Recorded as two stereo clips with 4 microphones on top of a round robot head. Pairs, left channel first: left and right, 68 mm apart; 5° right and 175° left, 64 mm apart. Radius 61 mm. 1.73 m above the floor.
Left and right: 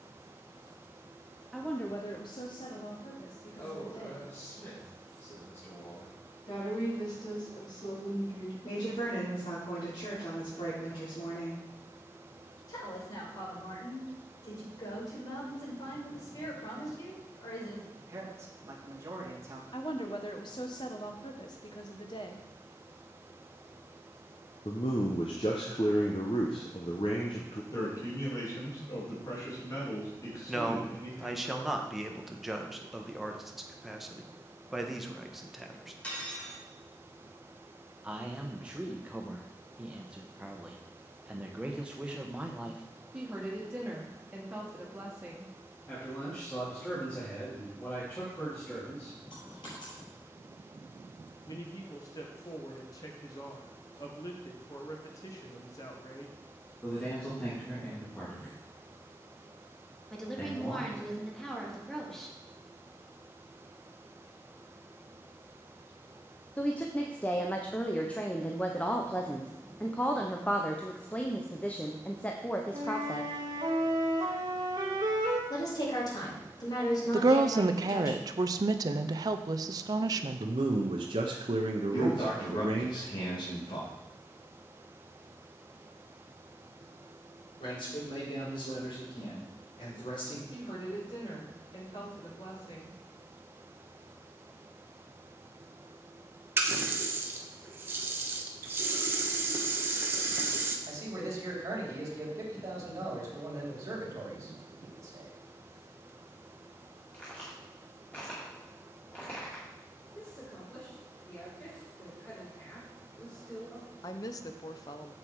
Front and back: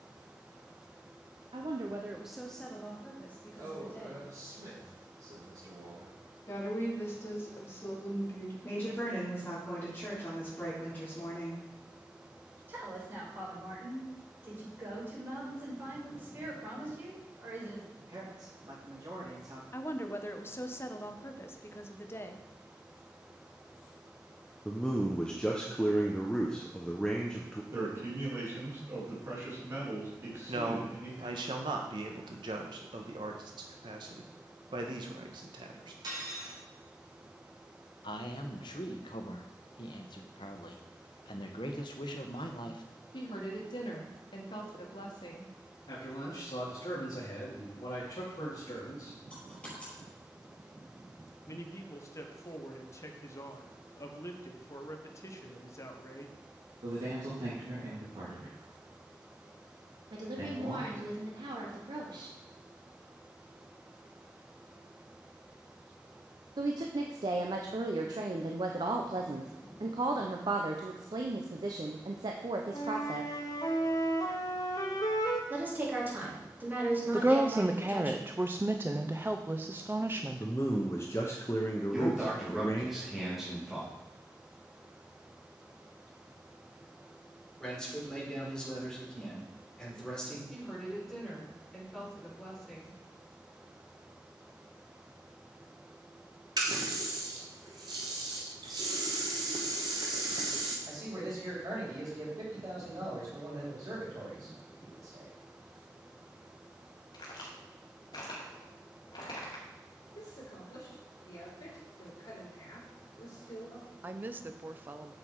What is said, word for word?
I wonder whether it was so settled on purpose because of Oh, the day. uh, Smith, said Mister Waller. Battery Vistas of Sylvan Beauty. Major Vernon was not going to church on this bright winter's morning. Tell us now, Father Martin. Did you go to mountains and find what the Spirit promised you? Or is it heavens, like the majority in town? I wonder whether it was so settled on purpose because of the day. The moon was just clearing the roofs of the range of... Their accumulations of the precious metals exceeded... No, I shall not be able to judge of the artist's capacity by these rags and tatters. I am the tree, Comer, he answered proudly, and the greatest wish of my life. He heard it at dinner, and felt it a blessing. After lunch, saw a disturbance ahead, and what I took for a disturbance... Many people stepped forward and checked his arm, uplifted for a repetition of his outrage. So the damsel thanked her and departed. My delivering warned who was in the power of the Roche. So he took next day a much earlier train than was at all pleasant, and called on her father to explain his position and set forth his process. Let us take our time. The matter is not... The girls in the carriage were smitten into helpless astonishment. The moon was just clearing the roof. The old doctor rubbed his hands in thought. Ransford laid down his letters again, and thrusting... He heard it at dinner, and felt it a blessing. I see where this here Carnegie has given fifty thousand dollars for one of them observatories. This accomplished, the outfit, when cut in half, was still... I miss the poor fellow.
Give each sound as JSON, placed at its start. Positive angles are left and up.
{"t": 1.5, "sound": "a woman speaking", "azimuth_deg": 180, "distance_m": 0.8}
{"t": 3.6, "sound": "a man speaking", "azimuth_deg": 145, "distance_m": 3.0}
{"t": 6.5, "sound": "a woman speaking", "azimuth_deg": 45, "distance_m": 3.0}
{"t": 8.6, "sound": "a woman speaking", "azimuth_deg": 60, "distance_m": 3.5}
{"t": 12.7, "sound": "a woman speaking", "azimuth_deg": 120, "distance_m": 5.5}
{"t": 17.9, "sound": "a man speaking", "azimuth_deg": -140, "distance_m": 2.5}
{"t": 19.7, "sound": "a woman speaking", "azimuth_deg": 45, "distance_m": 1.0}
{"t": 24.6, "sound": "a man speaking", "azimuth_deg": 70, "distance_m": 0.9}
{"t": 27.7, "sound": "a man speaking", "azimuth_deg": 130, "distance_m": 3.5}
{"t": 30.5, "sound": "a man speaking", "azimuth_deg": -175, "distance_m": 1.3}
{"t": 36.0, "sound": "cutlery clinking", "azimuth_deg": 160, "distance_m": 5.0}
{"t": 38.0, "sound": "a man speaking", "azimuth_deg": -10, "distance_m": 1.1}
{"t": 43.1, "sound": "a woman speaking", "azimuth_deg": -10, "distance_m": 1.4}
{"t": 45.9, "sound": "a man speaking", "azimuth_deg": 20, "distance_m": 2.5}
{"t": 49.3, "sound": "a dropped coin", "azimuth_deg": 70, "distance_m": 5.0}
{"t": 51.4, "sound": "a man speaking", "azimuth_deg": 40, "distance_m": 1.5}
{"t": 56.8, "sound": "a man speaking", "azimuth_deg": 160, "distance_m": 2.5}
{"t": 60.1, "sound": "a woman speaking", "azimuth_deg": 175, "distance_m": 2.5}
{"t": 66.6, "sound": "a woman speaking", "azimuth_deg": 160, "distance_m": 0.8}
{"t": 72.7, "sound": "a flute", "azimuth_deg": -50, "distance_m": 1.0}
{"t": 75.5, "sound": "a woman speaking", "azimuth_deg": 115, "distance_m": 3.5}
{"t": 77.1, "sound": "a woman speaking", "azimuth_deg": -115, "distance_m": 0.6}
{"t": 80.4, "sound": "a man speaking", "azimuth_deg": -70, "distance_m": 0.9}
{"t": 81.9, "sound": "a man speaking", "azimuth_deg": 90, "distance_m": 3.0}
{"t": 87.6, "sound": "a man speaking", "azimuth_deg": 75, "distance_m": 4.5}
{"t": 90.5, "sound": "a woman speaking", "azimuth_deg": 85, "distance_m": 5.5}
{"t": 96.6, "sound": "a running tap", "azimuth_deg": -140, "distance_m": 1.0}
{"t": 100.9, "sound": "a man speaking", "azimuth_deg": -135, "distance_m": 3.0}
{"t": 107.1, "sound": "a crack", "azimuth_deg": 15, "distance_m": 2.5}
{"t": 110.2, "sound": "a woman speaking", "azimuth_deg": 20, "distance_m": 3.5}
{"t": 114.0, "sound": "a woman speaking", "azimuth_deg": 115, "distance_m": 0.7}